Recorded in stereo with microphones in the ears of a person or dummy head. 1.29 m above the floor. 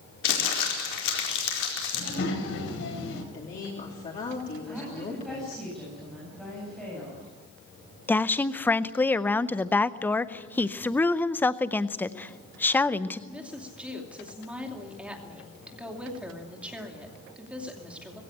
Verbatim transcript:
Dashing frantically around to the back door, he threw himself against it, shouting to Missus Jukes is mightily at me to go with her in the chariot to visit Mister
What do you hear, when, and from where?
0.2 s crumpling: 65° left (ahead or behind), 4.5 m
1.9 s a child speaking: 75° left (ahead or behind), 5.5 m
3.3 s a woman speaking: 35° left (ahead or behind), 3.5 m
4.7 s a woman speaking: 5° left (ahead or behind), 8.5 m
8.1 s a woman speaking: 10° left (ahead or behind), 0.6 m
13.3 s a woman speaking: 5° right (ahead or behind), 3 m